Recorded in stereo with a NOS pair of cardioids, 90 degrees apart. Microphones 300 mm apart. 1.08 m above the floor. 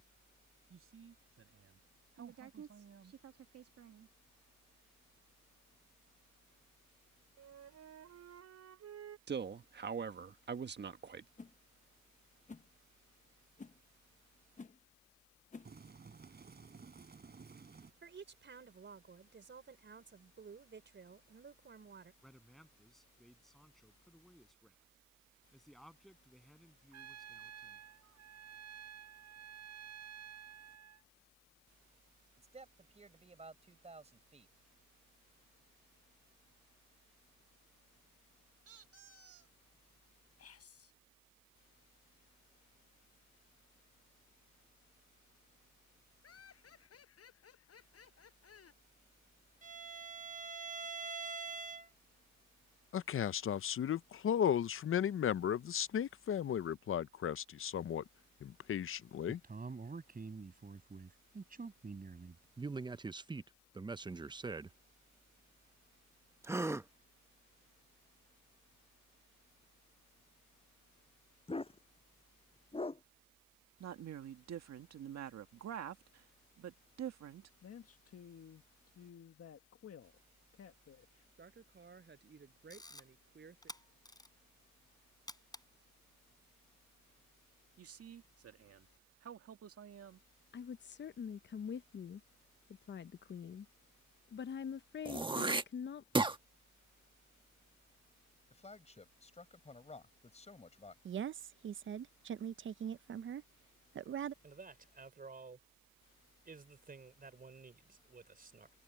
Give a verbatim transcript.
You see, said Anne. In the darkness, she felt her face burning. Still, however, I was not quite... For each pound of logwood, dissolve an ounce of blue vitriol in lukewarm water. Rhadamanthus bade Sancho put away his wrath, as the object they had in view was now attained. Its depth appeared to be about two thousand feet. A cast-off suit of clothes from any member of the snake family, replied Cresty somewhat impatiently. Tom overcame me forthwith and choked me nearly. Kneeling at his feet, the messenger said, Not merely different in the matter of graft, but different. That's to, to that quill, catfish. Doctor Carr had to eat a great many queer things. You see, said Anne, how helpless I am. I would certainly come with you, replied the Queen, but I am afraid I cannot... The flagship struck upon a rock with so much violence. Yes, he said, gently taking it from her, but rather... And that, after all, is the thing that one needs with a snark.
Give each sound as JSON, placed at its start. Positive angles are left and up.
{"t": 0.7, "sound": "a man speaking", "azimuth_deg": -45}
{"t": 2.2, "sound": "a woman speaking", "azimuth_deg": -55}
{"t": 7.4, "sound": "a flute", "azimuth_deg": -60}
{"t": 9.3, "sound": "a man speaking", "azimuth_deg": -35}
{"t": 11.4, "sound": "a whoosh", "azimuth_deg": 25}
{"t": 15.7, "sound": "boiling", "azimuth_deg": -35}
{"t": 18.0, "sound": "a woman speaking", "azimuth_deg": -40}
{"t": 22.2, "sound": "a man speaking", "azimuth_deg": 0}
{"t": 26.9, "sound": "a trumpet", "azimuth_deg": -60}
{"t": 32.4, "sound": "a man speaking", "azimuth_deg": -20}
{"t": 38.6, "sound": "a squeak", "azimuth_deg": -50}
{"t": 40.4, "sound": "whispering", "azimuth_deg": 50}
{"t": 46.2, "sound": "laughter", "azimuth_deg": 50}
{"t": 49.6, "sound": "a violin", "azimuth_deg": -25}
{"t": 52.9, "sound": "a man speaking", "azimuth_deg": 45}
{"t": 59.3, "sound": "a man speaking", "azimuth_deg": -30}
{"t": 62.6, "sound": "a man speaking", "azimuth_deg": -15}
{"t": 66.4, "sound": "a gasp", "azimuth_deg": -10}
{"t": 71.5, "sound": "a dog barking", "azimuth_deg": 20}
{"t": 73.8, "sound": "a woman speaking", "azimuth_deg": -60}
{"t": 77.6, "sound": "a man speaking", "azimuth_deg": 50}
{"t": 81.4, "sound": "a woman speaking", "azimuth_deg": -35}
{"t": 82.7, "sound": "a camera shutter", "azimuth_deg": 15}
{"t": 87.8, "sound": "a man speaking", "azimuth_deg": -50}
{"t": 90.5, "sound": "a woman speaking", "azimuth_deg": 40}
{"t": 95.0, "sound": "throat clearing", "azimuth_deg": -15}
{"t": 98.5, "sound": "a man speaking", "azimuth_deg": 20}
{"t": 101.0, "sound": "a woman speaking", "azimuth_deg": -40}
{"t": 104.4, "sound": "a man speaking", "azimuth_deg": -30}